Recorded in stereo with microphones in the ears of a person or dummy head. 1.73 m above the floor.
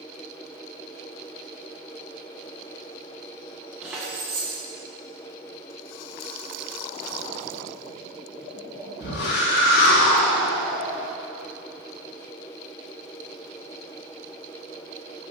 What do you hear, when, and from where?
3.8 s keys jangling: 5° right (ahead or behind), 0.9 m
9.0 s a whoosh: 60° left (ahead or behind), 1.3 m